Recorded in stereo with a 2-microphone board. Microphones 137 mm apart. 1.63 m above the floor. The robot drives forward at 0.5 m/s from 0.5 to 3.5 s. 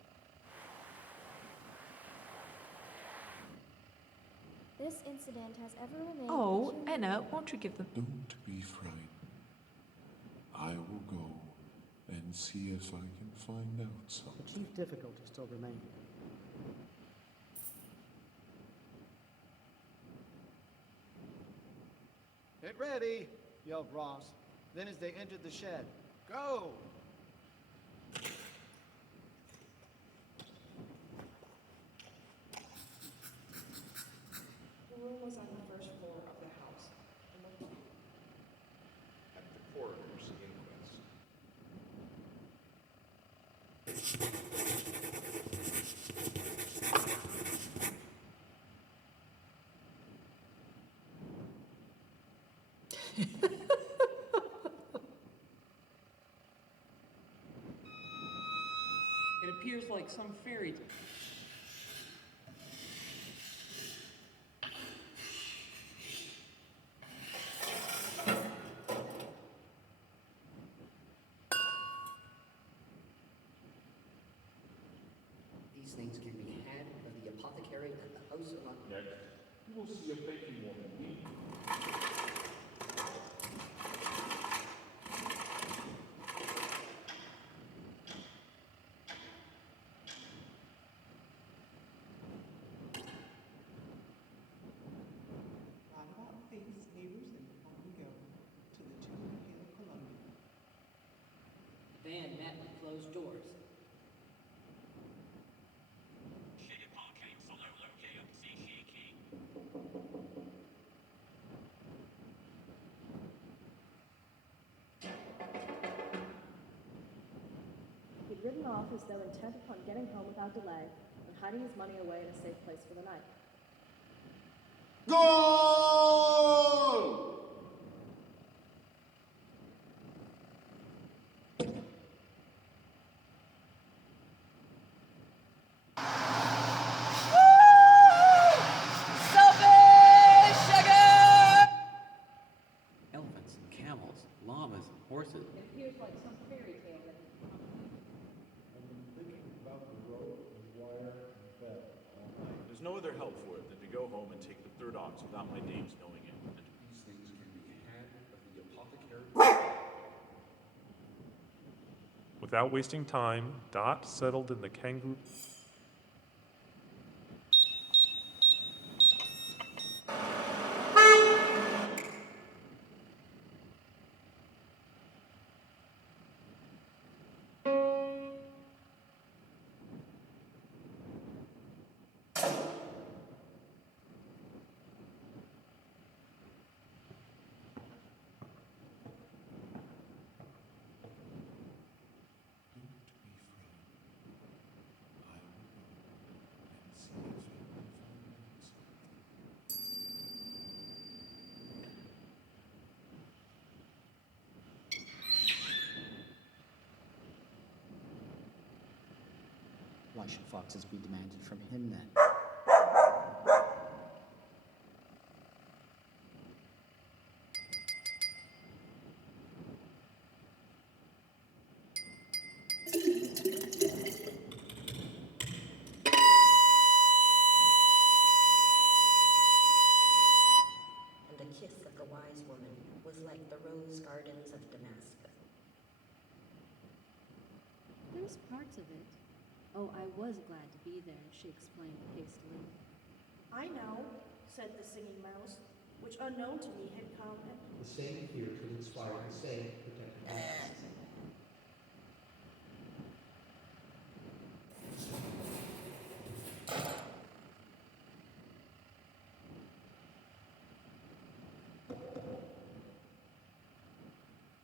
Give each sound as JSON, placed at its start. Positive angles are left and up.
{"t": 4.8, "sound": "a woman speaking", "side_deg": 30, "distance_m": 0.9}
{"t": 6.3, "sound": "a woman speaking", "side_deg": -5, "distance_m": 0.7}
{"t": 8.0, "sound": "a man speaking", "side_deg": -40, "distance_m": 1.1}
{"t": 14.4, "sound": "a man speaking", "side_deg": -25, "distance_m": 0.9}
{"t": 17.6, "sound": "a dropped coin", "side_deg": -30, "distance_m": 2.0}
{"t": 22.6, "sound": "a man speaking", "side_deg": 0, "distance_m": 0.7}
{"t": 28.1, "sound": "chewing", "side_deg": -75, "distance_m": 3.0}
{"t": 32.7, "sound": "writing", "side_deg": -10, "distance_m": 4.5}
{"t": 34.9, "sound": "a woman speaking", "side_deg": -80, "distance_m": 4.0}
{"t": 37.6, "sound": "a thud", "side_deg": -65, "distance_m": 10.0}
{"t": 39.3, "sound": "a man speaking", "side_deg": -80, "distance_m": 2.5}
{"t": 43.9, "sound": "writing", "side_deg": -65, "distance_m": 1.0}
{"t": 46.9, "sound": "a clap", "side_deg": -65, "distance_m": 1.0}
{"t": 52.9, "sound": "a giggle", "side_deg": -25, "distance_m": 0.8}
{"t": 57.9, "sound": "a violin", "side_deg": -25, "distance_m": 7.0}
{"t": 59.4, "sound": "a woman speaking", "side_deg": 90, "distance_m": 1.1}
{"t": 60.9, "sound": "writing", "side_deg": -85, "distance_m": 7.5}
{"t": 67.3, "sound": "dishes clattering", "side_deg": -65, "distance_m": 1.8}
{"t": 71.5, "sound": "a chime", "side_deg": 15, "distance_m": 1.4}
{"t": 75.7, "sound": "a man speaking", "side_deg": -80, "distance_m": 3.5}
{"t": 78.8, "sound": "a man speaking", "side_deg": -35, "distance_m": 3.5}
{"t": 81.2, "sound": "a drawer", "side_deg": -10, "distance_m": 3.0}
{"t": 87.1, "sound": "ticking", "side_deg": -65, "distance_m": 7.5}
{"t": 92.9, "sound": "a clap", "side_deg": -70, "distance_m": 6.0}
{"t": 95.9, "sound": "a woman speaking", "side_deg": -65, "distance_m": 3.0}
{"t": 101.9, "sound": "a man speaking", "side_deg": -70, "distance_m": 4.5}
{"t": 106.6, "sound": "whispering", "side_deg": -60, "distance_m": 1.0}
{"t": 109.3, "sound": "knocking", "side_deg": -40, "distance_m": 1.8}
{"t": 115.0, "sound": "knocking", "side_deg": -75, "distance_m": 1.8}
{"t": 118.3, "sound": "a woman speaking", "side_deg": -65, "distance_m": 0.9}
{"t": 125.1, "sound": "a shout", "side_deg": -20, "distance_m": 3.0}
{"t": 131.6, "sound": "a thud", "side_deg": -40, "distance_m": 2.0}
{"t": 136.0, "sound": "a shout", "side_deg": 0, "distance_m": 0.6}
{"t": 143.1, "sound": "a man speaking", "side_deg": -85, "distance_m": 1.5}
{"t": 145.6, "sound": "a woman speaking", "side_deg": -70, "distance_m": 2.5}
{"t": 148.7, "sound": "a man speaking", "side_deg": -75, "distance_m": 2.5}
{"t": 152.7, "sound": "a man speaking", "side_deg": -5, "distance_m": 2.0}
{"t": 156.8, "sound": "a man speaking", "side_deg": -50, "distance_m": 6.0}
{"t": 159.3, "sound": "a dog barking", "side_deg": 20, "distance_m": 1.4}
{"t": 162.4, "sound": "a man speaking", "side_deg": 0, "distance_m": 0.6}
{"t": 165.2, "sound": "cutlery clinking", "side_deg": -40, "distance_m": 9.0}
{"t": 167.5, "sound": "an alarm", "side_deg": -50, "distance_m": 0.8}
{"t": 170.1, "sound": "a car horn", "side_deg": -30, "distance_m": 4.0}
{"t": 172.0, "sound": "a finger snap", "side_deg": -35, "distance_m": 5.5}
{"t": 177.7, "sound": "a piano", "side_deg": -65, "distance_m": 1.8}
{"t": 182.3, "sound": "a door slam", "side_deg": -20, "distance_m": 5.5}
{"t": 186.9, "sound": "footsteps", "side_deg": -40, "distance_m": 3.0}
{"t": 192.7, "sound": "a man speaking", "side_deg": -70, "distance_m": 3.0}
{"t": 199.7, "sound": "a chime", "side_deg": -70, "distance_m": 7.0}
{"t": 204.9, "sound": "a bird", "side_deg": -60, "distance_m": 2.5}
{"t": 210.1, "sound": "a man speaking", "side_deg": -25, "distance_m": 1.2}
{"t": 212.2, "sound": "a dog barking", "side_deg": 20, "distance_m": 1.0}
{"t": 217.5, "sound": "a clink", "side_deg": -40, "distance_m": 1.1}
{"t": 222.9, "sound": "a splash", "side_deg": -25, "distance_m": 1.3}
{"t": 224.5, "sound": "typing on a keyboard", "side_deg": -35, "distance_m": 6.5}
{"t": 226.1, "sound": "a violin", "side_deg": -75, "distance_m": 0.7}
{"t": 231.3, "sound": "a woman speaking", "side_deg": -20, "distance_m": 3.5}
{"t": 238.1, "sound": "a woman speaking", "side_deg": -60, "distance_m": 0.7}
{"t": 243.5, "sound": "a woman speaking", "side_deg": -80, "distance_m": 2.5}
{"t": 247.8, "sound": "a man speaking", "side_deg": -60, "distance_m": 4.5}
{"t": 250.2, "sound": "a squeak", "side_deg": -40, "distance_m": 0.7}
{"t": 254.7, "sound": "writing", "side_deg": -60, "distance_m": 9.5}
{"t": 256.7, "sound": "a gunshot", "side_deg": -35, "distance_m": 0.8}
{"t": 261.9, "sound": "tapping", "side_deg": -50, "distance_m": 7.0}